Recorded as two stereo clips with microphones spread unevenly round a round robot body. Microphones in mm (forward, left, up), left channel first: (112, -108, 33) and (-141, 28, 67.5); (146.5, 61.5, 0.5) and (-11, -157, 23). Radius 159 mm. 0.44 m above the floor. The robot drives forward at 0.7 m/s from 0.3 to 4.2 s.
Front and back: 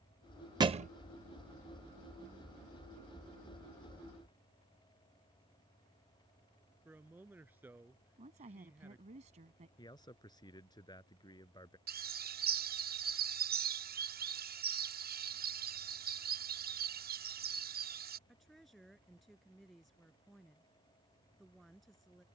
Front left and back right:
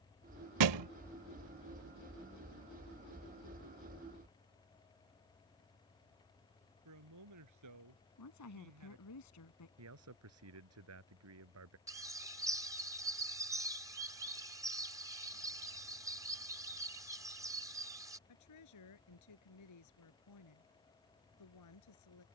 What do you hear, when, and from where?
0.6 s a thud: 130° right; by 0.9 s 145° right
6.8 s a man speaking: 125° right
8.2 s a woman speaking: 85° left
9.8 s a man speaking: 105° right
11.9 s a bird: 160° left
18.3 s a woman speaking: 60° left